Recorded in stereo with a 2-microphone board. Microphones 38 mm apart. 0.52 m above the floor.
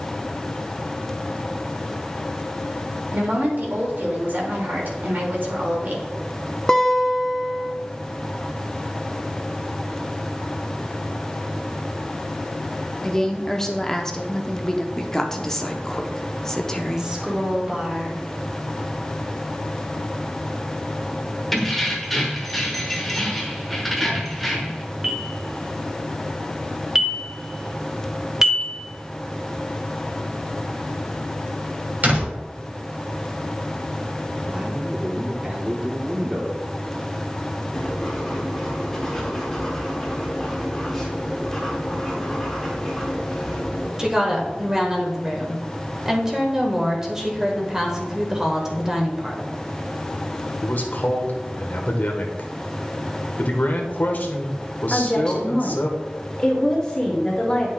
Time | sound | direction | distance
3.1 | a woman speaking | 55° right (ahead or behind) | 1.9 m
6.7 | a guitar | 15° left (ahead or behind) | 0.9 m
13.0 | a woman speaking | 15° left (ahead or behind) | 0.7 m
15.0 | a woman speaking | 10° left (ahead or behind) | 0.8 m
17.0 | a woman speaking | 15° right (ahead or behind) | 3 m
21.5 | keys jangling | centre (ahead or behind) | 1.1 m
25.0 | a bell | 15° right (ahead or behind) | 1.3 m
32.0 | a door slam | 45° right (ahead or behind) | 1.8 m
34.4 | a man speaking | 20° right (ahead or behind) | 1.1 m
37.7 | writing | 10° left (ahead or behind) | 1.6 m
44.0 | a woman speaking | 15° right (ahead or behind) | 1.5 m
50.6 | a man speaking | 50° left (ahead or behind) | 1.3 m
54.9 | a woman speaking | 20° left (ahead or behind) | 1.7 m